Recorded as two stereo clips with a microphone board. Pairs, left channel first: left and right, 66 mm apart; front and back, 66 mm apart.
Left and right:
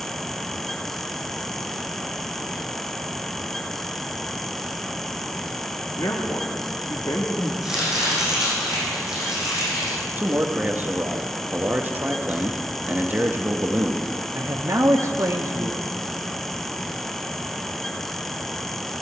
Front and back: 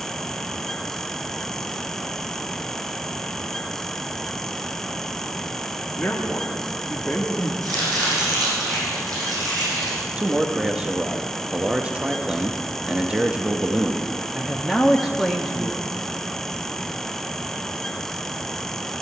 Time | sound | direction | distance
6.0 | a man speaking | 85° left | 1.4 m
7.6 | chopping | 175° right | 6 m
10.2 | a man speaking | 120° right | 0.9 m
14.3 | a man speaking | 95° right | 1.0 m